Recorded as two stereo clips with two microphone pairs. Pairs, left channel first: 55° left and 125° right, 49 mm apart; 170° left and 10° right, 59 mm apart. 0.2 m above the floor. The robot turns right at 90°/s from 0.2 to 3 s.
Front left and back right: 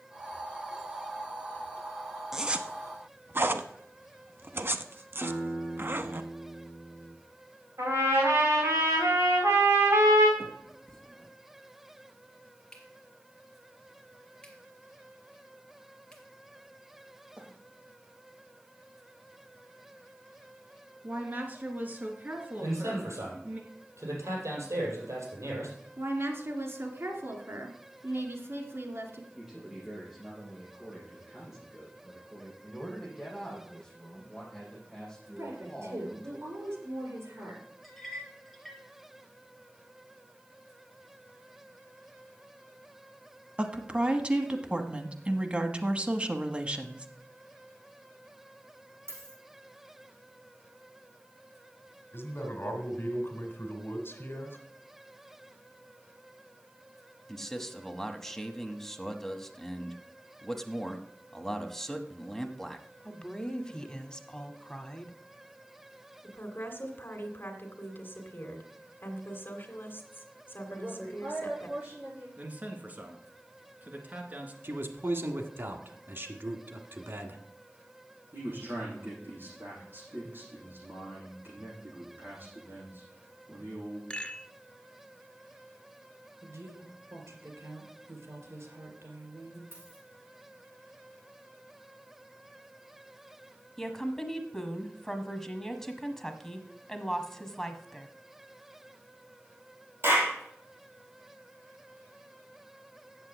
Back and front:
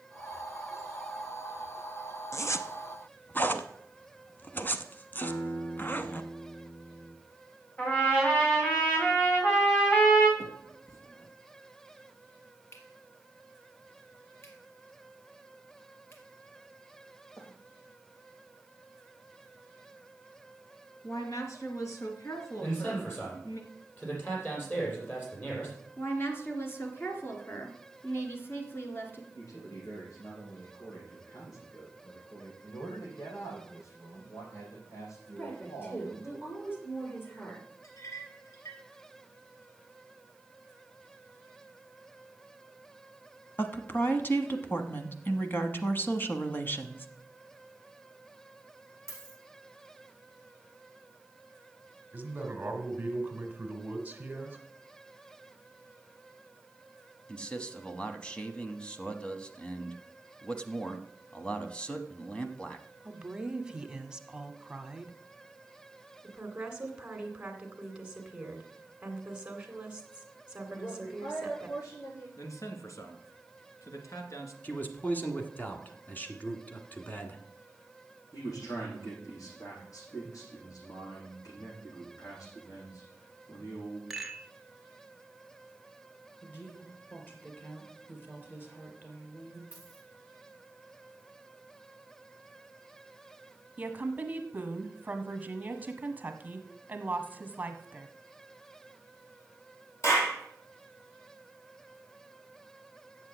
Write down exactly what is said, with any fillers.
Why Master was so careful of her. Then send for some. To the tap downstairs, if that's the nearest. Why Master was so careful of her. May be safely left to... Utility varies not only according to the kinds of goods, but according... In order to get out of this room, one had to pass through a hall. The always wore his hat. Of propriety of deportment in regard to our social relations. Isn't that an automobile coming through the woods here? Consists of a lot of shavings, sawdust, and, what's more, a lot of soot and lampblack. How brave he is, all cried. The Progressive Party practically disappeared, and the Socialists suffered a severe setback. Then send for some. To the tap downstairs. She was poisoned with doubt as she drooped up to bed. He was trying to get these facts fixed in his mind, connected with past events when the old... Rajiva watched the Count, who felt his heart dilated. He accompanied Boone from Virginia to Kentucky and lost his life there.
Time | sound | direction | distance
2.3 | a zipper | 160° left | 0.8 m
5.2 | a guitar | 175° left | 4.5 m
7.8 | a trumpet | 130° right | 5.5 m
10.4 | a finger snap | 130° left | 2.5 m
17.4 | a bird | 175° right | 6 m
21.0 | a woman speaking | 170° right | 3 m
22.6 | a man speaking | 135° right | 6 m
26.0 | a woman speaking | 145° right | 2.5 m
29.3 | a man speaking | 155° left | 5 m
32.6 | a man speaking | 140° left | 5.5 m
35.4 | a woman speaking | 140° right | 5 m
37.8 | a clink | 145° left | 2.5 m
43.6 | a woman speaking | 170° right | 1.2 m
49.1 | a dropped coin | 150° right | 5.5 m
52.1 | a man speaking | 45° left | 2 m
57.3 | a man speaking | 125° left | 1.1 m
63.0 | a woman speaking | 25° left | 1.0 m
66.2 | a woman speaking | 55° left | 2.0 m
70.7 | a woman speaking | straight behind | 7 m
72.4 | a man speaking | 175° right | 2 m
74.6 | a man speaking | 140° right | 1.7 m
78.3 | a man speaking | 165° right | 7.5 m
84.1 | a rattle | 60° left | 1.1 m
86.4 | a woman speaking | 135° right | 3.5 m
89.7 | a dropped coin | 155° right | 6 m
93.8 | a woman speaking | 15° right | 1.2 m
100.0 | a clap | 160° right | 6 m